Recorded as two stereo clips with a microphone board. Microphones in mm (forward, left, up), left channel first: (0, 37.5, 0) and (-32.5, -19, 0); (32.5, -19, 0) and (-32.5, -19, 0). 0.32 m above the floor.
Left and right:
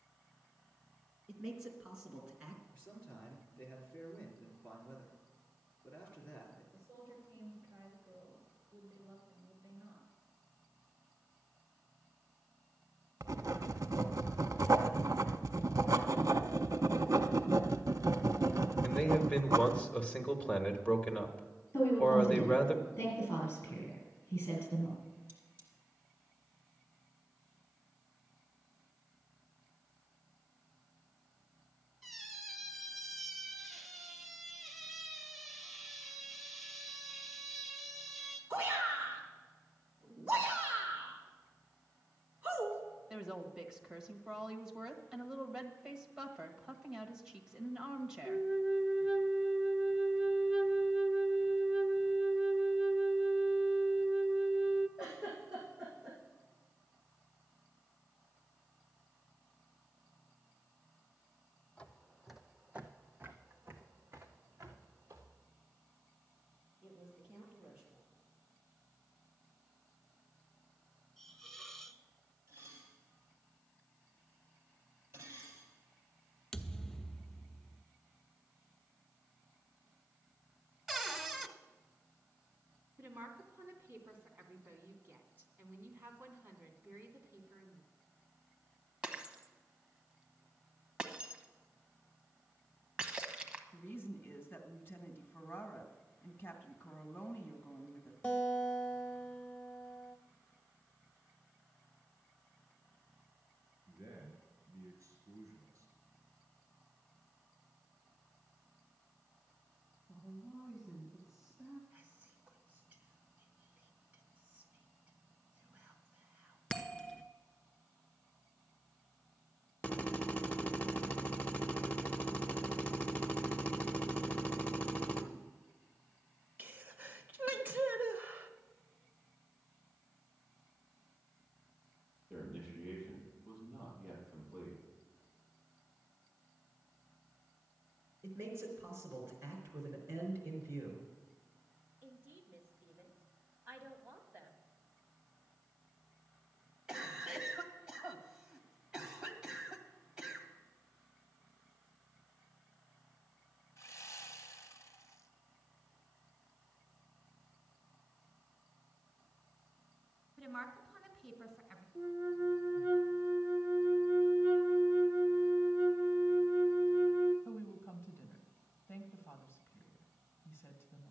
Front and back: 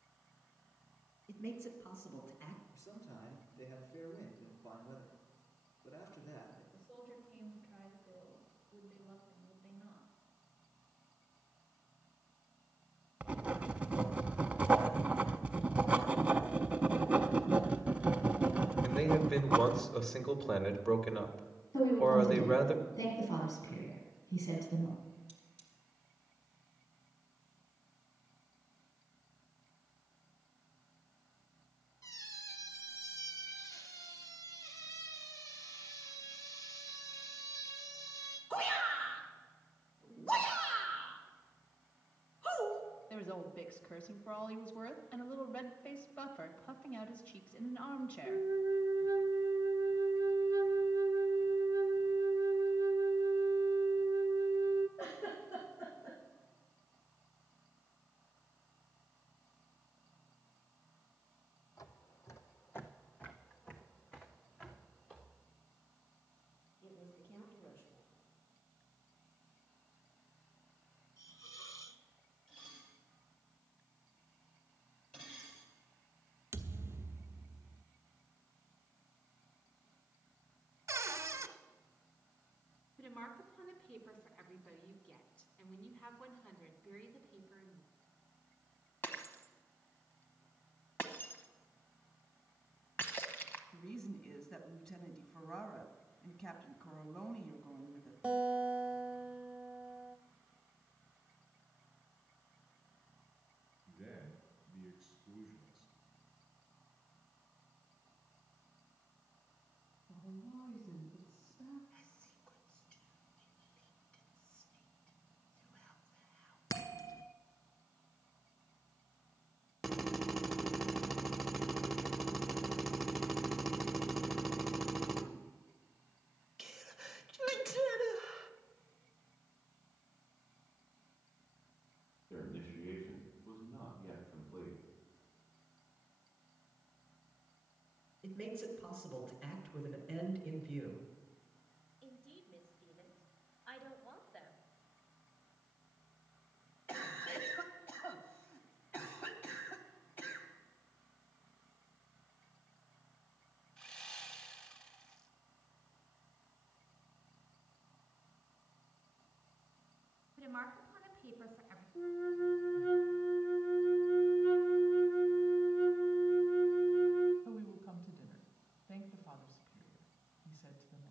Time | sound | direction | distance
1.3 | a man speaking | 50° right | 3.5 m
2.7 | a man speaking | 5° right | 4 m
6.7 | a woman speaking | 75° right | 5.5 m
13.2 | writing | 115° right | 0.7 m
18.8 | a man speaking | 65° left | 1.3 m
21.7 | a woman speaking | 10° left | 6.5 m
25.3 | cutlery clinking | 70° right | 3 m
32.0 | a squeak | 30° right | 1.5 m
38.5 | a shout | 65° right | 3 m
43.1 | a woman speaking | 50° right | 1.6 m
48.2 | a flute | 155° left | 0.8 m
55.0 | a giggle | 45° right | 7 m
61.8 | footsteps | 10° right | 0.8 m
66.8 | a woman speaking | 50° right | 6 m
71.2 | a hiss | 25° right | 0.7 m
72.5 | dishes clattering | 75° right | 6 m
76.5 | a thud | 140° left | 0.7 m
80.9 | a cupboard door | 155° left | 1.0 m
83.0 | a woman speaking | 70° right | 2.5 m
89.0 | breaking glass | 50° right | 1.1 m
93.7 | a woman speaking | 60° left | 1.7 m
98.2 | a guitar | 115° left | 1.1 m
103.9 | a man speaking | 90° right | 4.5 m
110.1 | a woman speaking | 45° right | 2.5 m
111.9 | whispering | 65° right | 2 m
116.7 | a bell | 15° right | 0.8 m
119.8 | a drill | 80° left | 0.9 m
126.6 | a sneeze | 100° right | 1.0 m
132.3 | a man speaking | 45° right | 7 m
138.2 | a man speaking | 75° right | 4.5 m
142.0 | a woman speaking | 70° right | 1.9 m
146.9 | a cough | 50° right | 2 m
153.8 | sawing | 70° left | 0.9 m
160.4 | a woman speaking | 145° left | 1.7 m
161.9 | a flute | 65° right | 1.0 m
167.4 | a woman speaking | 35° left | 2.0 m